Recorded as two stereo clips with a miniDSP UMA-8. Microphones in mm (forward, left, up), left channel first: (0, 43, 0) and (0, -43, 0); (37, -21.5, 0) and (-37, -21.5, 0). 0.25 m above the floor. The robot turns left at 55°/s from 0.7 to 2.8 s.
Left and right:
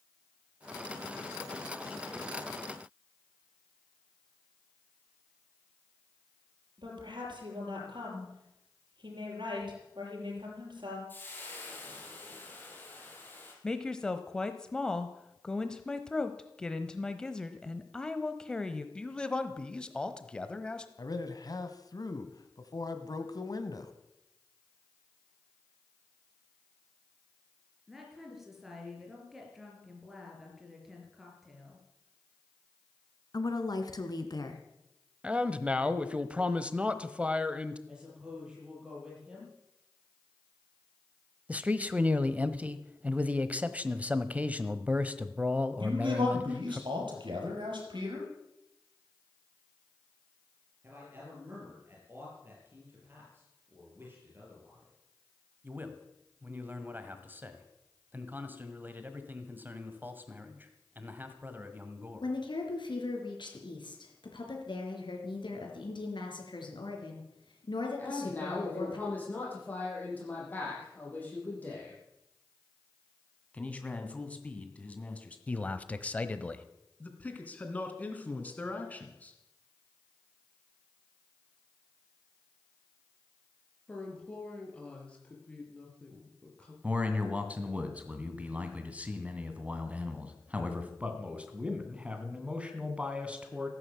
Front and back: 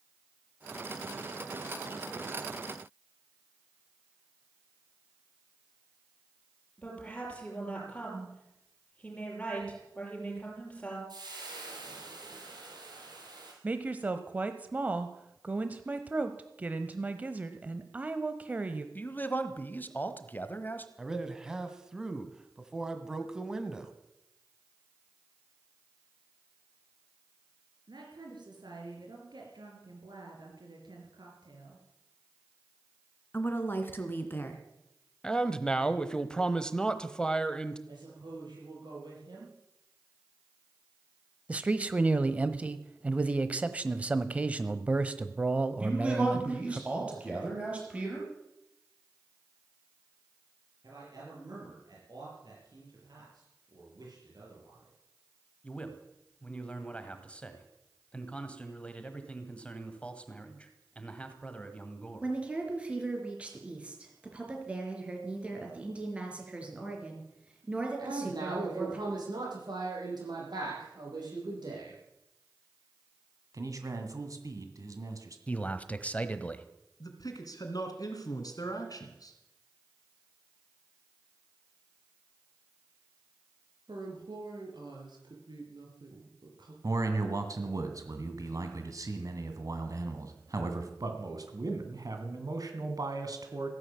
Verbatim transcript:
But perhaps he will not come. He may write, or he may come himself. Make yourself quite small, go into my throat, get into my gizzard, and I will carry you. Do you live on bees altogether? asked. I read it half through before I broke the window. In that kind of society, they don't get drunk and blab after their tenth cocktail. And what a life to lead there. And now, if you'll promise not to fire and... I suppose you will go with him? The streets were nearly empty, and with the exception of some occasional burst of brawl or merriment... You live on bees altogether? asked Peter. Have I ever murmured at aught that came to pass, or wished it otherwise? You will, when you learn what I have to say. Then Coniston related everything concerning the false marriage, and the half-brother of young Gore. When the caribou fever reached the east, the public there had heard neither of the Indian massacres in Oregon, nor that the Sioux... Now, if you promise not to fire into my back, I wish you good day. Ganesh ran full speed to his master's... He laughed excitedly. The pickets had not influenced their actions. Her imploring eyes could read nothing but comfort. Or in your walks in the woods will you be likely to see many of the wild animals, however... But most women have an emotional bias toward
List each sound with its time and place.
6.8 s a woman speaking: 75° right, 6 m
11.1 s frying: 155° left, 4 m
13.6 s a woman speaking: 155° left, 0.9 m
18.9 s a man speaking: 25° left, 1.2 m
21.0 s a man speaking: 100° left, 1.6 m
27.9 s a woman speaking: 175° right, 4.5 m
33.3 s a woman speaking: 60° left, 2 m
35.2 s a man speaking: 50° right, 0.9 m
37.9 s a woman speaking: 170° right, 8.5 m
41.5 s a man speaking: 135° right, 1.0 m
45.8 s a man speaking: 105° right, 6 m
50.8 s a man speaking: 150° right, 6.5 m
55.6 s a man speaking: 55° right, 1.8 m
62.2 s a woman speaking: 105° left, 4.5 m
68.0 s a man speaking: 160° left, 9 m
73.5 s a man speaking: 160° left, 2 m
75.5 s a man speaking: 40° left, 1.0 m
77.0 s a man speaking: 20° left, 3 m
83.9 s a woman speaking: 165° left, 5 m
86.8 s a man speaking: 160° right, 2 m
91.0 s a man speaking: 165° right, 2.5 m